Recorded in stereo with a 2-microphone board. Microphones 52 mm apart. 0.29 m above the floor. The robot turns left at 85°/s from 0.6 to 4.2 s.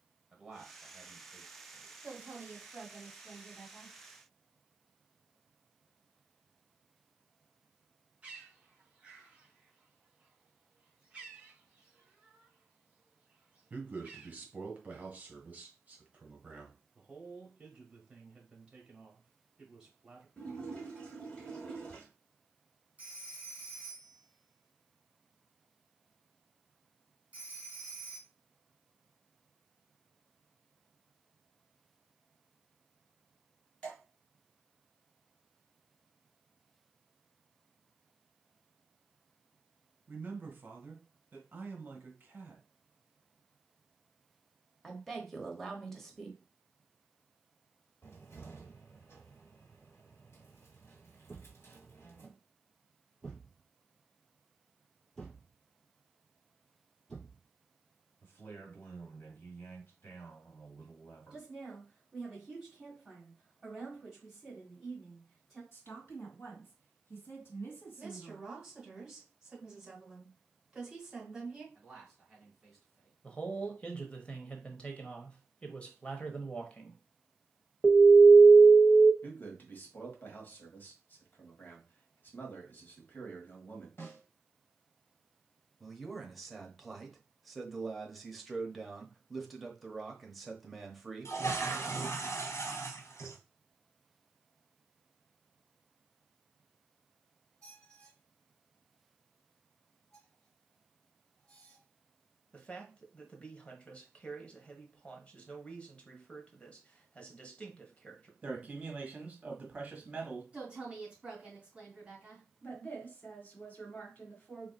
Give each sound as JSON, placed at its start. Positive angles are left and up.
{"t": 0.3, "sound": "a man speaking", "side_deg": -15, "distance_m": 1.3}
{"t": 2.0, "sound": "a woman speaking", "azimuth_deg": -85, "distance_m": 1.7}
{"t": 8.2, "sound": "a bird", "side_deg": -20, "distance_m": 2.5}
{"t": 13.7, "sound": "a man speaking", "side_deg": -30, "distance_m": 1.4}
{"t": 16.9, "sound": "a man speaking", "side_deg": -15, "distance_m": 1.0}
{"t": 20.4, "sound": "a splash", "side_deg": 20, "distance_m": 1.6}
{"t": 23.0, "sound": "a phone ringing", "side_deg": -25, "distance_m": 2.0}
{"t": 33.8, "sound": "dripping", "side_deg": 20, "distance_m": 3.0}
{"t": 40.1, "sound": "a man speaking", "side_deg": -40, "distance_m": 1.1}
{"t": 44.8, "sound": "a woman speaking", "side_deg": 5, "distance_m": 1.0}
{"t": 48.0, "sound": "a cupboard door", "side_deg": 50, "distance_m": 1.8}
{"t": 51.3, "sound": "a thud", "side_deg": 5, "distance_m": 2.5}
{"t": 58.2, "sound": "a man speaking", "side_deg": 45, "distance_m": 2.0}
{"t": 61.3, "sound": "a woman speaking", "side_deg": -5, "distance_m": 1.8}
{"t": 65.7, "sound": "a woman speaking", "side_deg": 45, "distance_m": 2.0}
{"t": 68.0, "sound": "a woman speaking", "side_deg": -10, "distance_m": 2.0}
{"t": 71.8, "sound": "a man speaking", "side_deg": 0, "distance_m": 2.0}
{"t": 73.2, "sound": "a man speaking", "side_deg": 20, "distance_m": 0.9}
{"t": 77.8, "sound": "an alarm", "side_deg": 25, "distance_m": 0.9}
{"t": 79.2, "sound": "a man speaking", "side_deg": 35, "distance_m": 1.4}
{"t": 84.0, "sound": "a snare drum", "side_deg": 45, "distance_m": 1.7}
{"t": 85.8, "sound": "a man speaking", "side_deg": 0, "distance_m": 0.9}
{"t": 91.2, "sound": "a toilet flushing", "side_deg": 60, "distance_m": 0.9}
{"t": 97.6, "sound": "a squeak", "side_deg": 15, "distance_m": 2.5}
{"t": 102.5, "sound": "a man speaking", "side_deg": 25, "distance_m": 1.1}
{"t": 108.4, "sound": "a man speaking", "side_deg": -25, "distance_m": 1.2}
{"t": 110.5, "sound": "a woman speaking", "side_deg": -20, "distance_m": 2.5}
{"t": 112.6, "sound": "a woman speaking", "side_deg": 30, "distance_m": 2.0}